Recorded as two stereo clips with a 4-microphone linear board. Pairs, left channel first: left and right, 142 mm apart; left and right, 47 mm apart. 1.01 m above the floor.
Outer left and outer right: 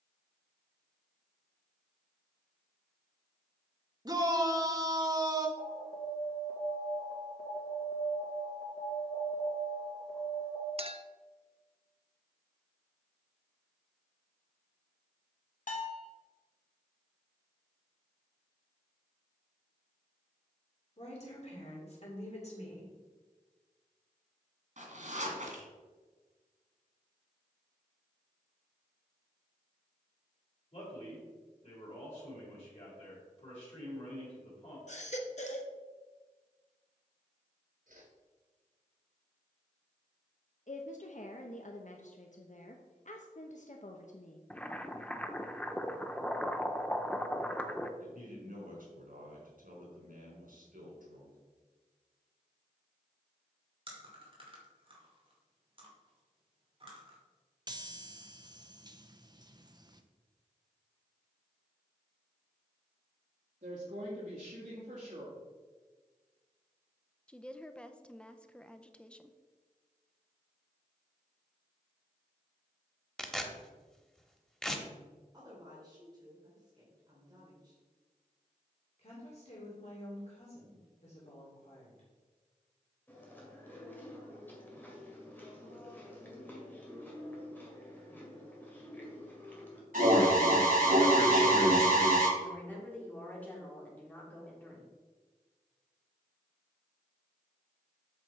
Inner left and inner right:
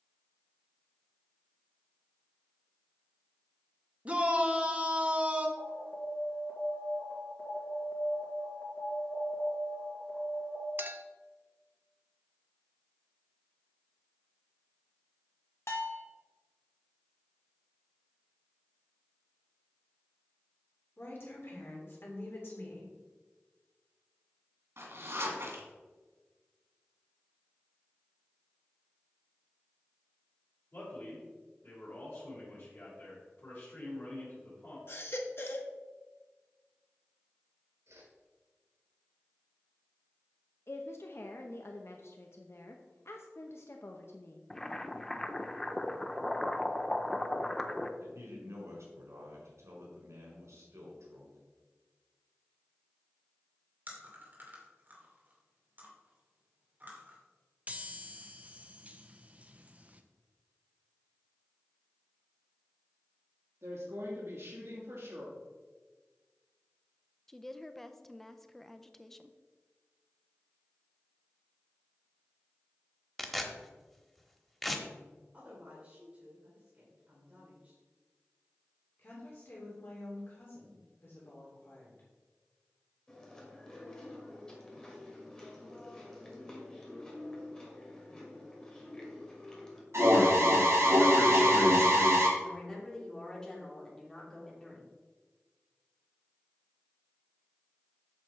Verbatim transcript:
Gol! Write to her parents and leave it to me. Luckily, they were all swimming when she got there, for a stream running into the pond. If Mister Hare and the other magistrates are there, ask them to step over to me. It needed no expert eye to tell that the man was still drunk. There's going to be shooting for sure. She did her best to mask her agitation. Otherwise, she too had escaped undamaged. Can't I stay with my own cousin? Isabel inquired. Now remember that you are a general and do not go entering.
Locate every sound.
4.0 s a shout: 30° right (ahead or behind), 1.4 m
5.6 s an alarm: 55° left (ahead or behind), 2.5 m
10.8 s a clink: 45° right (ahead or behind), 0.6 m
15.7 s a bell: 65° left (ahead or behind), 1.8 m
21.0 s a woman speaking: 50° left (ahead or behind), 3 m
24.8 s a zipper: 60° right (ahead or behind), 2 m
30.7 s a man speaking: 40° left (ahead or behind), 4.5 m
34.9 s a baby crying: 55° left (ahead or behind), 1.0 m
37.9 s a whoosh: 90° right, 3 m
40.7 s a woman speaking: 60° left (ahead or behind), 0.8 m
44.5 s boiling: 10° left (ahead or behind), 0.6 m
48.0 s a man speaking: 85° right, 4 m
53.9 s chewing: 40° right (ahead or behind), 2.5 m
57.7 s a chime: 30° right (ahead or behind), 0.7 m
63.6 s a woman speaking: 70° right (ahead or behind), 2 m
67.3 s a woman speaking: 10° left (ahead or behind), 0.5 m
73.2 s tearing paper: 5° left (ahead or behind), 1.1 m
75.3 s a woman speaking: 30° right (ahead or behind), 3 m
79.0 s a woman speaking: 50° left (ahead or behind), 3 m
83.1 s chewing: 15° left (ahead or behind), 2 m
89.9 s an alarm: 75° right (ahead or behind), 2.5 m
92.4 s a woman speaking: 10° left (ahead or behind), 3 m